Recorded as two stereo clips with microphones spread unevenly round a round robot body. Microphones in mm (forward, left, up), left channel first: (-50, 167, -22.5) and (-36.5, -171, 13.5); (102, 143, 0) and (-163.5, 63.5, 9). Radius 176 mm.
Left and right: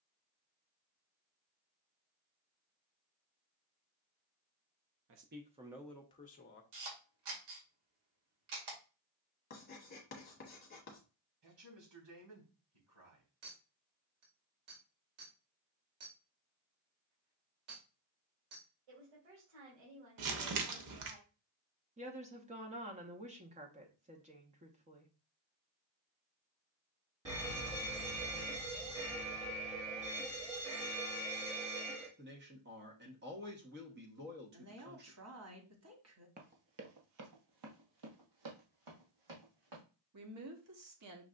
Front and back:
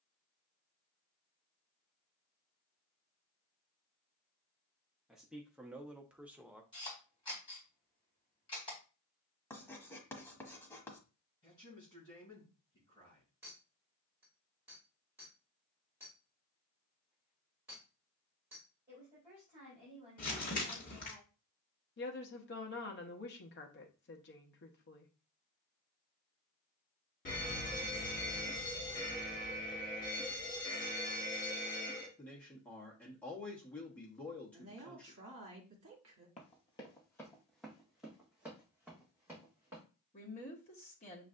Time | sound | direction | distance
5.1 | a man speaking | 75° right | 0.7 m
6.7 | a camera shutter | 60° right | 2 m
9.5 | writing | 85° left | 1.2 m
11.4 | a man speaking | 65° right | 4 m
13.4 | a clink | 80° right | 2.5 m
18.9 | a woman speaking | 85° right | 3 m
20.2 | crumpling | 50° right | 0.8 m
22.0 | a woman speaking | 20° right | 0.7 m
27.2 | a fire alarm | 10° right | 1.7 m
32.2 | a man speaking | 60° right | 1.1 m
34.5 | a woman speaking | 130° right | 1.6 m
36.4 | running footsteps | 45° right | 0.8 m
40.1 | a woman speaking | 45° right | 1.1 m